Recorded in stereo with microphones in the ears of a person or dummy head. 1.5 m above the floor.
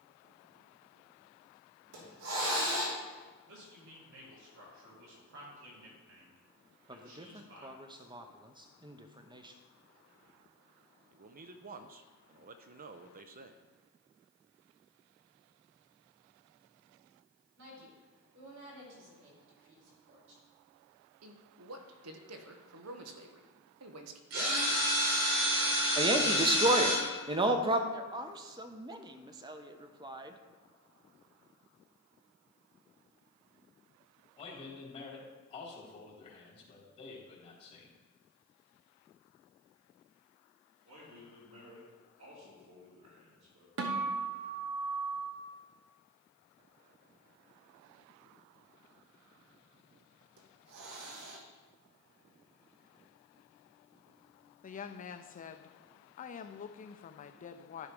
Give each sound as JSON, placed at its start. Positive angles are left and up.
{"t": 1.9, "sound": "a hiss", "side_deg": -75, "distance_m": 3.0}
{"t": 3.5, "sound": "a man speaking", "side_deg": -70, "distance_m": 3.5}
{"t": 6.9, "sound": "a man speaking", "side_deg": -15, "distance_m": 0.8}
{"t": 11.1, "sound": "a man speaking", "side_deg": -40, "distance_m": 0.7}
{"t": 17.6, "sound": "a woman speaking", "side_deg": -70, "distance_m": 4.5}
{"t": 21.2, "sound": "a man speaking", "side_deg": -80, "distance_m": 1.2}
{"t": 24.3, "sound": "a drill", "side_deg": -85, "distance_m": 4.0}
{"t": 26.0, "sound": "a woman speaking", "side_deg": -20, "distance_m": 0.8}
{"t": 27.9, "sound": "a woman speaking", "side_deg": -25, "distance_m": 0.6}
{"t": 34.4, "sound": "a man speaking", "side_deg": 30, "distance_m": 3.5}
{"t": 40.9, "sound": "a man speaking", "side_deg": -75, "distance_m": 4.0}
{"t": 43.8, "sound": "a guitar", "side_deg": -65, "distance_m": 1.1}
{"t": 50.4, "sound": "a hiss", "side_deg": -60, "distance_m": 1.2}
{"t": 54.6, "sound": "a woman speaking", "side_deg": 45, "distance_m": 0.7}